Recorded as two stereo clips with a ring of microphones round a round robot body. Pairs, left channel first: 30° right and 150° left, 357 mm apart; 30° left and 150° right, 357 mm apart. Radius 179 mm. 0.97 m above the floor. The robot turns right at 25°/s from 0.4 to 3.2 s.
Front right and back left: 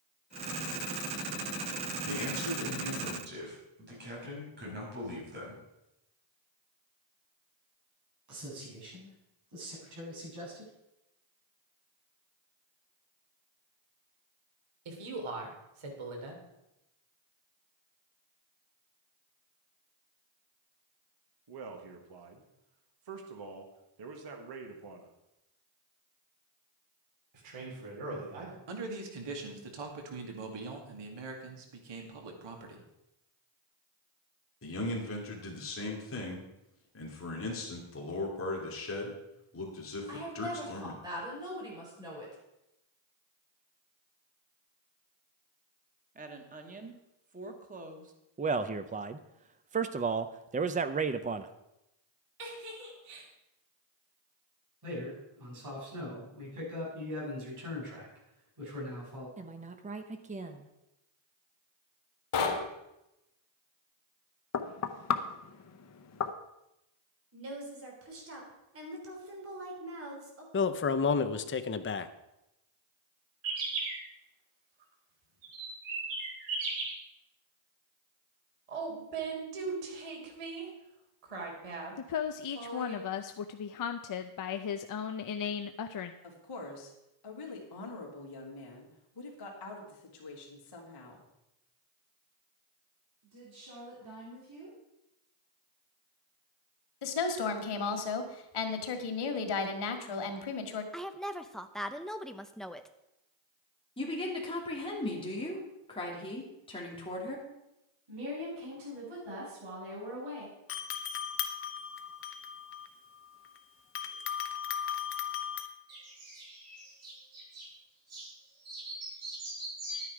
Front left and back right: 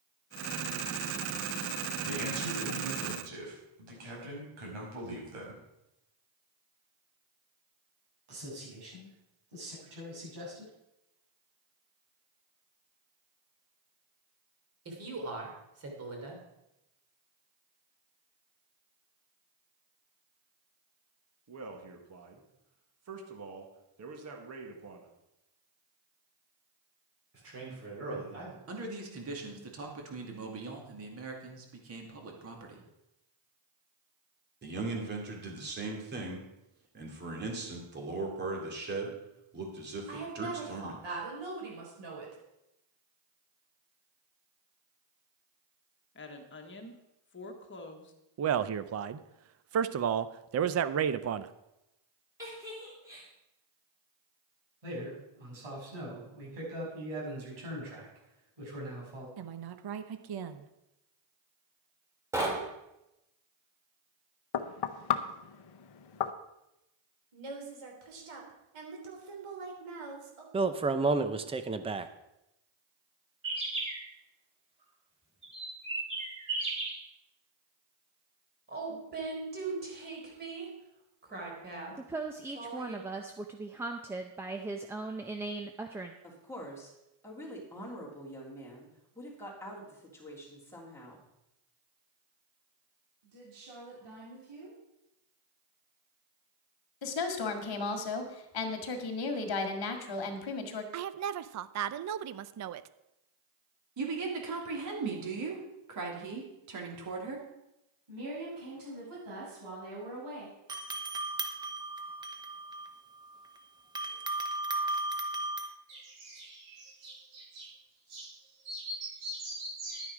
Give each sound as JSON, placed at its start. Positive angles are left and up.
{"t": 2.0, "sound": "a man speaking", "azimuth_deg": -175, "distance_m": 5.5}
{"t": 8.3, "sound": "a man speaking", "azimuth_deg": -165, "distance_m": 8.0}
{"t": 14.8, "sound": "a man speaking", "azimuth_deg": 155, "distance_m": 3.0}
{"t": 21.5, "sound": "a man speaking", "azimuth_deg": 165, "distance_m": 1.7}
{"t": 27.3, "sound": "a man speaking", "azimuth_deg": 155, "distance_m": 4.0}
{"t": 28.7, "sound": "a man speaking", "azimuth_deg": 160, "distance_m": 2.5}
{"t": 34.6, "sound": "a man speaking", "azimuth_deg": -85, "distance_m": 2.5}
{"t": 40.1, "sound": "a woman speaking", "azimuth_deg": -130, "distance_m": 5.0}
{"t": 46.1, "sound": "a woman speaking", "azimuth_deg": 85, "distance_m": 1.4}
{"t": 48.4, "sound": "a man speaking", "azimuth_deg": -155, "distance_m": 0.6}
{"t": 52.4, "sound": "a giggle", "azimuth_deg": 130, "distance_m": 3.0}
{"t": 54.8, "sound": "a man speaking", "azimuth_deg": -170, "distance_m": 6.0}
{"t": 59.4, "sound": "a woman speaking", "azimuth_deg": -140, "distance_m": 0.9}
{"t": 62.3, "sound": "knocking", "azimuth_deg": -65, "distance_m": 1.8}
{"t": 64.5, "sound": "knocking", "azimuth_deg": 15, "distance_m": 0.7}
{"t": 67.3, "sound": "a woman speaking", "azimuth_deg": -155, "distance_m": 3.5}
{"t": 70.5, "sound": "a man speaking", "azimuth_deg": -80, "distance_m": 0.7}
{"t": 73.4, "sound": "a bird", "azimuth_deg": 135, "distance_m": 4.0}
{"t": 78.7, "sound": "a woman speaking", "azimuth_deg": 145, "distance_m": 3.5}
{"t": 82.0, "sound": "a woman speaking", "azimuth_deg": -65, "distance_m": 0.5}
{"t": 86.2, "sound": "a woman speaking", "azimuth_deg": -55, "distance_m": 3.0}
{"t": 93.2, "sound": "a woman speaking", "azimuth_deg": -165, "distance_m": 3.0}
{"t": 97.0, "sound": "a woman speaking", "azimuth_deg": 0, "distance_m": 1.7}
{"t": 100.9, "sound": "a woman speaking", "azimuth_deg": -120, "distance_m": 0.5}
{"t": 104.0, "sound": "a woman speaking", "azimuth_deg": -105, "distance_m": 3.0}
{"t": 108.1, "sound": "a woman speaking", "azimuth_deg": 175, "distance_m": 5.5}
{"t": 110.7, "sound": "a doorbell", "azimuth_deg": -75, "distance_m": 0.8}
{"t": 115.9, "sound": "a bird", "azimuth_deg": -160, "distance_m": 5.5}